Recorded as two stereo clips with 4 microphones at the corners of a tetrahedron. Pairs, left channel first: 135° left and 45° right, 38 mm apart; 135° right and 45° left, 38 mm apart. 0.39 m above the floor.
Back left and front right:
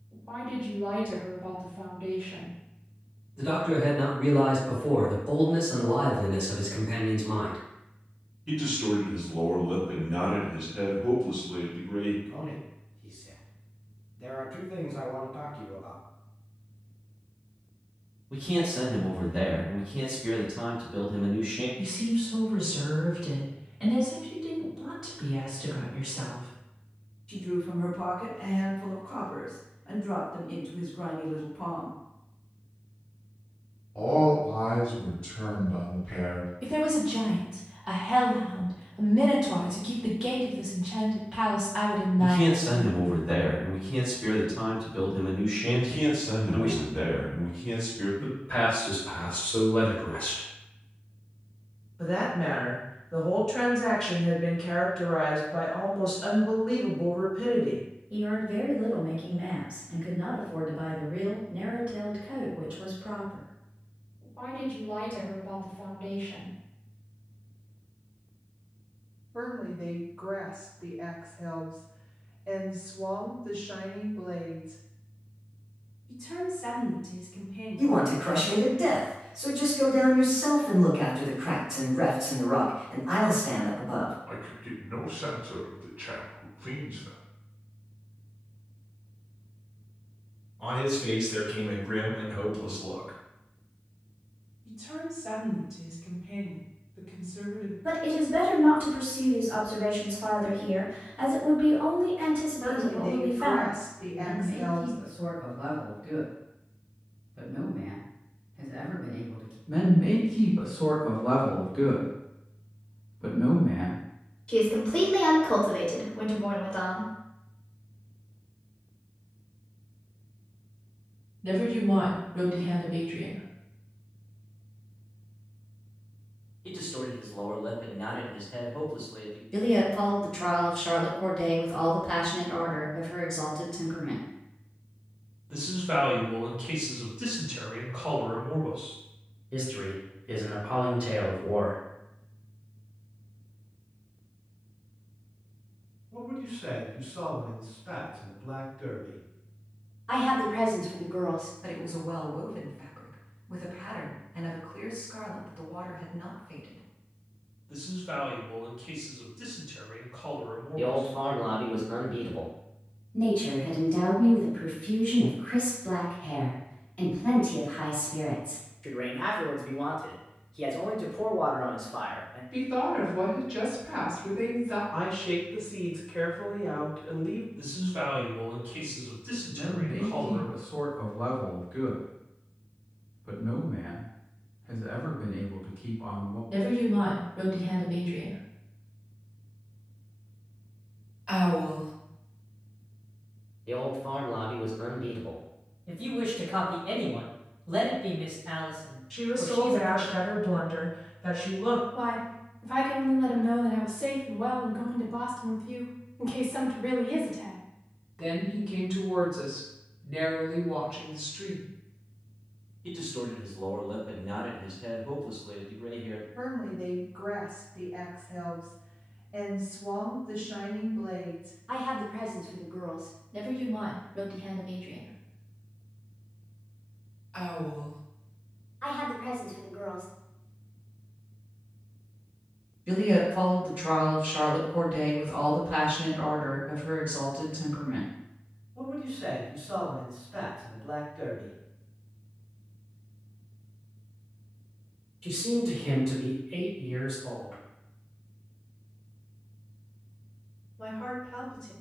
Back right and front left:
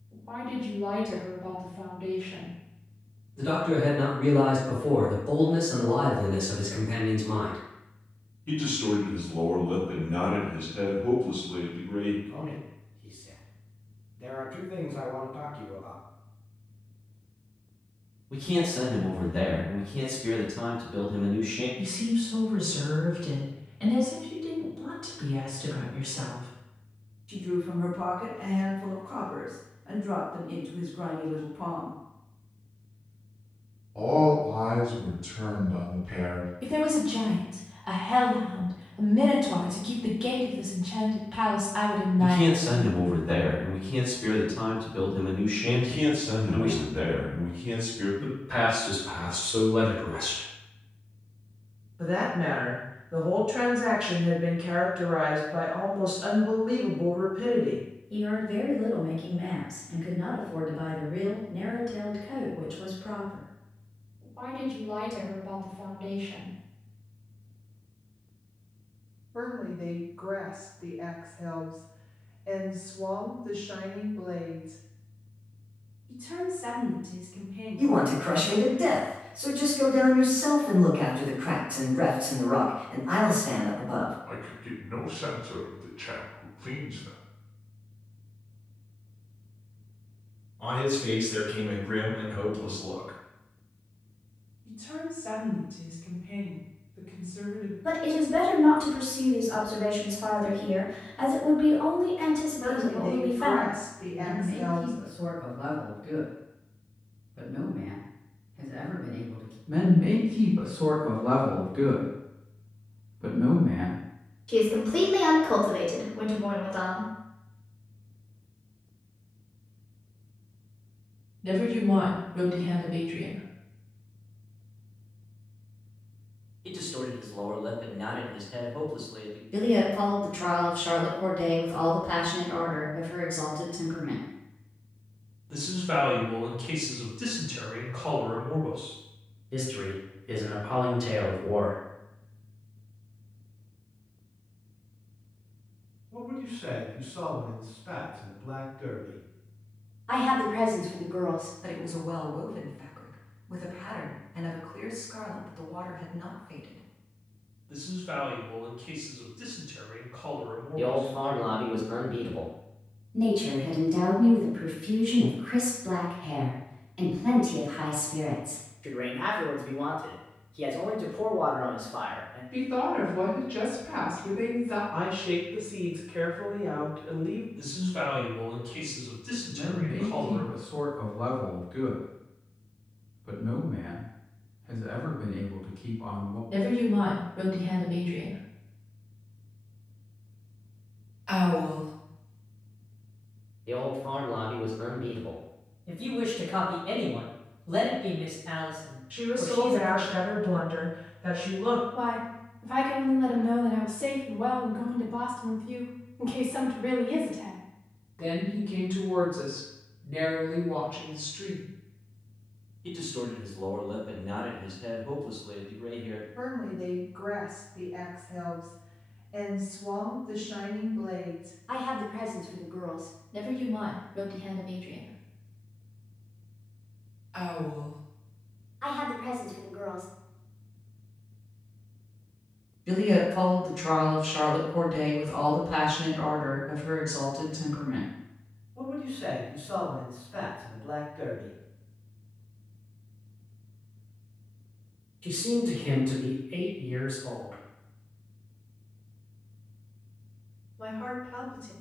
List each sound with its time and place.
0.1 s a woman speaking: 20° left, 1.1 m; by 2.6 s 60° right, 1.9 m
3.4 s a man speaking: 95° right, 1.8 m
8.5 s a man speaking: 120° right, 1.8 m
12.2 s a man speaking: 140° right, 1.3 m
18.3 s a man speaking: 80° right, 1.1 m
21.8 s a woman speaking: 90° right, 1.2 m
27.3 s a woman speaking: 95° left, 1.1 m
34.0 s a man speaking: 125° left, 1.6 m
36.6 s a woman speaking: 5° right, 0.9 m
42.2 s a man speaking: 115° right, 1.3 m
45.7 s a man speaking: 50° left, 1.2 m
48.2 s a man speaking: 165° left, 0.9 m
52.0 s a woman speaking: 80° left, 0.9 m
58.1 s a woman speaking: 60° right, 0.9 m
64.2 s a woman speaking: 135° left, 1.2 m
69.3 s a woman speaking: 85° right, 1.5 m
76.1 s a woman speaking: 50° left, 1.3 m
77.8 s a man speaking: 25° left, 1.5 m
84.3 s a man speaking: 55° right, 1.2 m
90.6 s a man speaking: 115° right, 2.0 m
94.7 s a woman speaking: 115° right, 1.7 m
97.8 s a woman speaking: 70° right, 1.7 m
102.6 s a woman speaking: 105° right, 1.9 m
104.2 s a man speaking: 90° right, 1.8 m
109.7 s a man speaking: 50° left, 0.8 m
114.5 s a woman speaking: 175° left, 0.9 m
121.4 s a woman speaking: 65° right, 2.0 m
126.6 s a man speaking: 120° left, 1.2 m
129.5 s a woman speaking: 155° right, 1.0 m
135.5 s a man speaking: 30° right, 0.9 m
139.5 s a man speaking: 35° right, 1.0 m
146.1 s a man speaking: 110° right, 2.0 m
150.1 s a woman speaking: 135° right, 0.9 m
151.6 s a woman speaking: 55° right, 1.8 m
157.7 s a man speaking: 30° left, 1.0 m
160.8 s a man speaking: 75° right, 0.8 m
163.1 s a woman speaking: 95° left, 1.5 m
168.8 s a man speaking: 155° right, 1.0 m
172.5 s a woman speaking: 115° right, 1.9 m
174.9 s a woman speaking: 65° left, 0.9 m
177.6 s a man speaking: 70° right, 1.7 m
179.5 s a man speaking: 60° right, 1.8 m
186.5 s a woman speaking: 105° right, 1.4 m
191.3 s a woman speaking: 10° right, 1.3 m
193.7 s a man speaking: 145° right, 1.0 m
195.9 s a woman speaking: 85° right, 2.0 m
199.1 s a woman speaking: 45° left, 1.6 m
201.9 s a woman speaking: 140° right, 0.9 m
208.2 s a woman speaking: 115° right, 1.5 m
212.8 s a man speaking: 70° right, 0.8 m
216.3 s a woman speaking: 50° right, 1.5 m
221.7 s a woman speaking: 40° right, 0.9 m
223.3 s a woman speaking: 80° right, 1.3 m
227.3 s a woman speaking: 100° left, 1.2 m
228.8 s a woman speaking: 150° left, 1.0 m
232.9 s a woman speaking: 55° right, 1.8 m
238.8 s a man speaking: 115° right, 1.8 m
245.2 s a man speaking: 115° right, 1.3 m
250.8 s a woman speaking: 145° right, 0.9 m